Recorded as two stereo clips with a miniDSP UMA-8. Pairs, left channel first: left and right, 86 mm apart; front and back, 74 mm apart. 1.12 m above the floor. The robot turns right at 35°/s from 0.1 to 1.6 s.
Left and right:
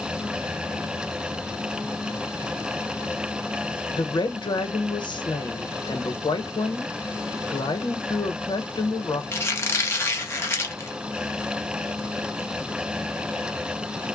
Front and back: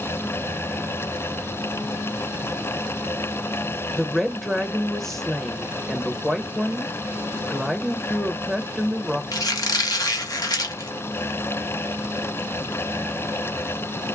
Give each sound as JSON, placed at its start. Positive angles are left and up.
{"t": 3.9, "sound": "a woman speaking", "azimuth_deg": 85, "distance_m": 0.8}
{"t": 9.3, "sound": "a squeak", "azimuth_deg": 30, "distance_m": 0.9}